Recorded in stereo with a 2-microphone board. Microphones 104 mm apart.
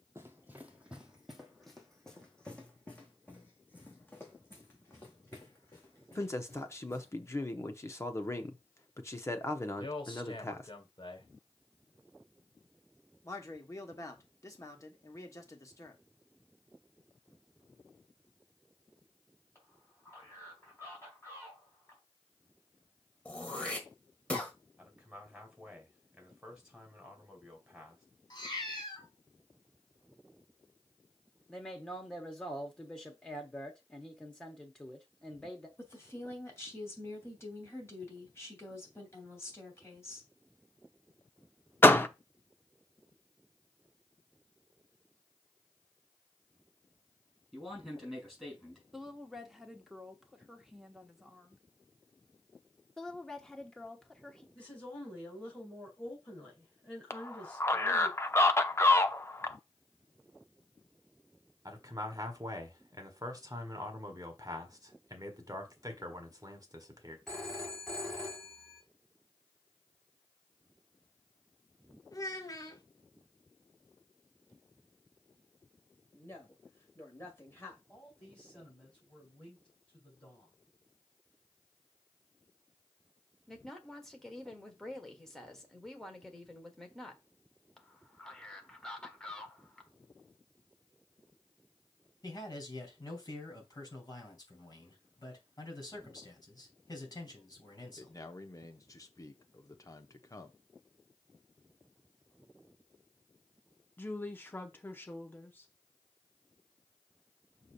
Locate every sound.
0.1 s running footsteps: 25° right (ahead or behind), 1.1 m; by 7.1 s 25° left (ahead or behind), 4 m
6.2 s a man speaking: 25° left (ahead or behind), 0.8 m
9.8 s a man speaking: 50° left (ahead or behind), 1.8 m
13.2 s a man speaking: 30° left (ahead or behind), 1.4 m
19.6 s a man speaking: 20° left (ahead or behind), 4 m
23.2 s throat clearing: 10° left (ahead or behind), 1.7 m
24.8 s a man speaking: 10° right (ahead or behind), 2.5 m
28.3 s a cat meowing: 40° left (ahead or behind), 2 m
31.5 s a man speaking: 10° left (ahead or behind), 1.1 m
35.8 s a woman speaking: 25° left (ahead or behind), 3 m
41.8 s a door slam: 20° left (ahead or behind), 0.6 m
47.5 s a man speaking: centre (ahead or behind), 4.5 m
48.9 s a woman speaking: 5° right (ahead or behind), 1.1 m
53.0 s a woman speaking: 5° left (ahead or behind), 1.1 m
54.5 s a woman speaking: 10° left (ahead or behind), 4 m
57.1 s a man speaking: 25° left (ahead or behind), 0.7 m
61.6 s a man speaking: 35° right (ahead or behind), 1.5 m
67.3 s a phone ringing: 5° left (ahead or behind), 2 m
72.1 s a child speaking: 35° left (ahead or behind), 0.8 m
76.1 s a woman speaking: 20° left (ahead or behind), 2 m
77.9 s a man speaking: 10° left (ahead or behind), 4.5 m
83.5 s a woman speaking: 5° left (ahead or behind), 1.4 m
87.8 s a man speaking: 5° left (ahead or behind), 1.3 m
92.2 s a man speaking: 35° left (ahead or behind), 3 m
98.0 s a man speaking: 30° left (ahead or behind), 0.9 m
104.0 s a woman speaking: 20° left (ahead or behind), 0.7 m